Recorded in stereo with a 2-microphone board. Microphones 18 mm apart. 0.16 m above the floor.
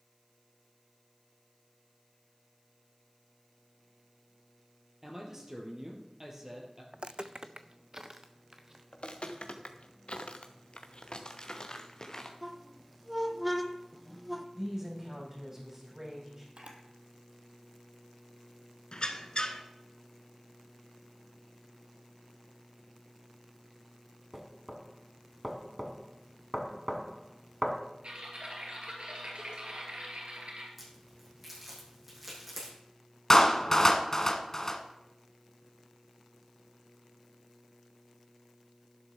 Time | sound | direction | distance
5.0 | a man speaking | 25° right (ahead or behind) | 3 m
6.9 | footsteps | 70° right (ahead or behind) | 0.5 m
8.9 | footsteps | 70° left (ahead or behind) | 2 m
12.4 | a squeak | 5° right (ahead or behind) | 0.9 m
14.6 | a woman speaking | 20° right (ahead or behind) | 7 m
16.6 | a camera shutter | 80° right | 1.8 m
18.9 | a squeak | 50° left (ahead or behind) | 1.1 m
24.3 | knocking | 5° right (ahead or behind) | 1.3 m
28.0 | typing on a keyboard | 65° right (ahead or behind) | 3 m
30.8 | a crack | 10° right (ahead or behind) | 6.5 m
33.3 | a clap | 25° left (ahead or behind) | 1.3 m